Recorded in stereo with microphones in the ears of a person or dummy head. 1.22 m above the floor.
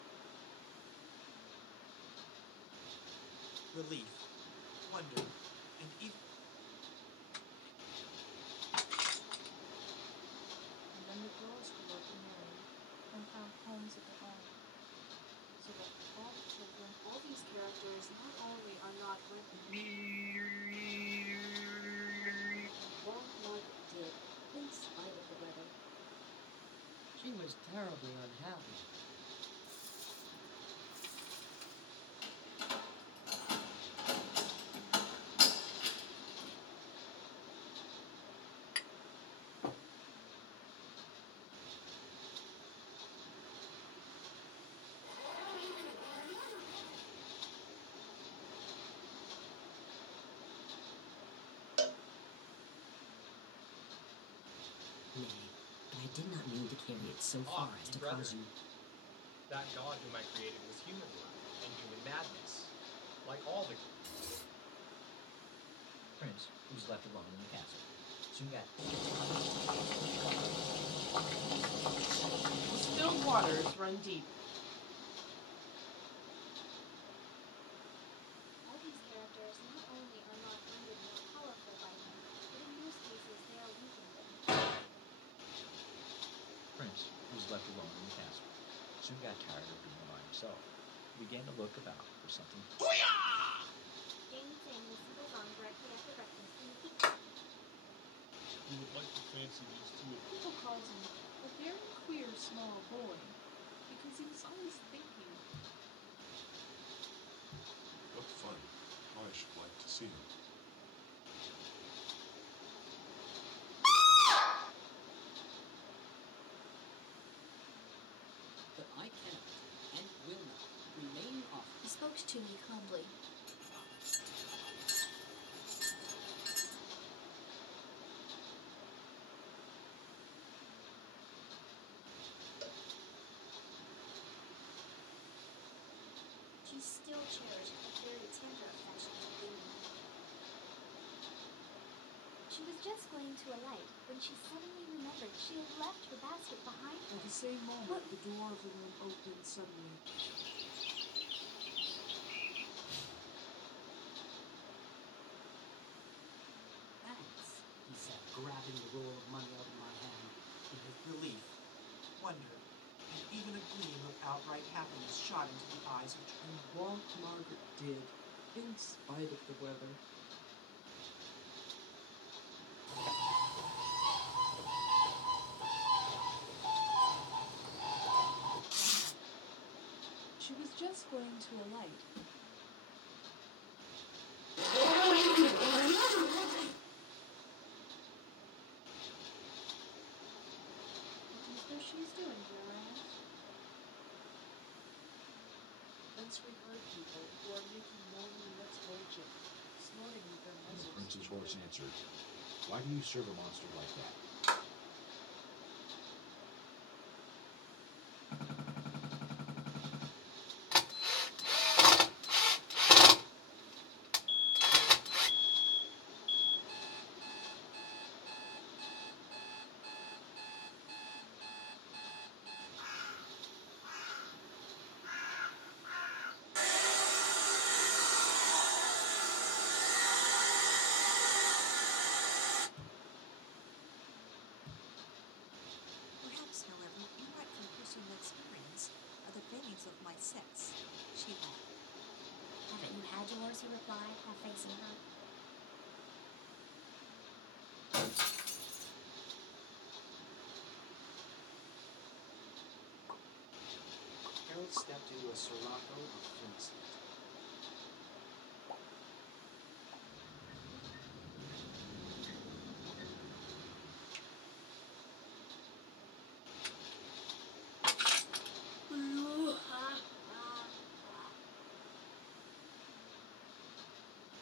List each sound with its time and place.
3.7 s a man speaking: 40° left (ahead or behind), 0.8 m
5.2 s a thud: 50° left (ahead or behind), 1.6 m
7.3 s crushing: 60° left (ahead or behind), 1.7 m
10.9 s a woman speaking: 10° right (ahead or behind), 0.6 m
17.0 s a woman speaking: 80° right, 0.7 m
19.5 s singing: 5° left (ahead or behind), 1.1 m
22.8 s a woman speaking: 20° right (ahead or behind), 0.6 m
27.2 s a man speaking: 10° right (ahead or behind), 0.9 m
29.6 s a dropped coin: 30° right (ahead or behind), 0.8 m
32.2 s a door slam: 80° left, 1.5 m
38.8 s tapping: 55° left (ahead or behind), 1.0 m
45.0 s a zipper: 55° left (ahead or behind), 1.3 m
51.8 s a cowbell: 80° right, 0.7 m
55.1 s a woman speaking: 65° left (ahead or behind), 0.7 m
57.5 s a man speaking: 10° right (ahead or behind), 0.8 m
63.9 s a zipper: 10° left (ahead or behind), 1.2 m
66.2 s a man speaking: 45° left (ahead or behind), 1.0 m
68.8 s boiling: 20° left (ahead or behind), 0.6 m
72.7 s a woman speaking: 5° right (ahead or behind), 0.7 m
78.7 s a woman speaking: 25° left (ahead or behind), 0.8 m
84.5 s a door slam: 25° left (ahead or behind), 0.9 m
86.8 s a man speaking: 15° left (ahead or behind), 0.5 m
92.8 s a shout: 35° left (ahead or behind), 1.3 m
94.3 s a woman speaking: 5° right (ahead or behind), 0.6 m
97.0 s a clap: 70° left (ahead or behind), 1.0 m
98.7 s a man speaking: 25° right (ahead or behind), 0.8 m
100.3 s a woman speaking: 35° left (ahead or behind), 0.8 m
105.5 s a thud: 70° left (ahead or behind), 1.5 m
108.1 s a man speaking: 35° right (ahead or behind), 0.8 m
113.8 s a scream: 5° left (ahead or behind), 0.5 m
118.8 s a man speaking: 25° right (ahead or behind), 0.6 m
121.8 s a woman speaking: 70° left (ahead or behind), 0.9 m
123.5 s cutlery clinking: 5° left (ahead or behind), 1.3 m
132.6 s a cowbell: 50° right (ahead or behind), 0.7 m
136.7 s a woman speaking: 70° right (ahead or behind), 0.8 m
142.5 s a woman speaking: 5° right (ahead or behind), 0.7 m
147.1 s a woman speaking: 55° left (ahead or behind), 0.9 m
150.1 s a bird: 60° left (ahead or behind), 0.8 m
152.8 s a whoosh: 5° left (ahead or behind), 0.7 m
157.0 s a man speaking: 5° right (ahead or behind), 1.2 m
161.0 s a man speaking: 85° left, 1.5 m
166.4 s a woman speaking: 10° right (ahead or behind), 0.5 m
172.9 s a bird: 40° right (ahead or behind), 0.8 m
178.7 s a zipper: 80° left, 1.2 m
180.4 s a woman speaking: 25° left (ahead or behind), 0.7 m
182.2 s a whoosh: 50° left (ahead or behind), 1.2 m
184.6 s a zipper: 45° left (ahead or behind), 0.8 m
191.3 s a woman speaking: 40° right (ahead or behind), 0.7 m
196.1 s a woman speaking: 15° left (ahead or behind), 1.3 m
200.7 s a man speaking: 25° right (ahead or behind), 0.5 m
204.4 s a clap: 80° right, 0.9 m
208.3 s a gunshot: 45° left (ahead or behind), 1.1 m
210.7 s a drill: 10° left (ahead or behind), 1.0 m
214.3 s a fire alarm: 30° left (ahead or behind), 1.4 m
216.7 s an alarm clock: 35° right (ahead or behind), 0.7 m
222.8 s a bird: 50° left (ahead or behind), 1.5 m
226.6 s a hair dryer: 60° right (ahead or behind), 0.6 m
232.8 s a thud: 40° right (ahead or behind), 0.6 m
236.2 s a woman speaking: 75° left (ahead or behind), 0.6 m
242.7 s a woman speaking: 50° left (ahead or behind), 0.8 m
247.9 s breaking glass: 60° left (ahead or behind), 1.3 m
253.1 s a pop: 70° left (ahead or behind), 1.0 m
254.5 s a man speaking: 20° left (ahead or behind), 1.2 m
258.7 s a pop: 45° left (ahead or behind), 0.7 m
260.1 s a sliding door: 45° left (ahead or behind), 1.0 m
264.1 s a finger snap: 70° right (ahead or behind), 0.8 m
266.6 s crushing: 10° right (ahead or behind), 1.1 m
268.9 s laughter: 15° right (ahead or behind), 0.6 m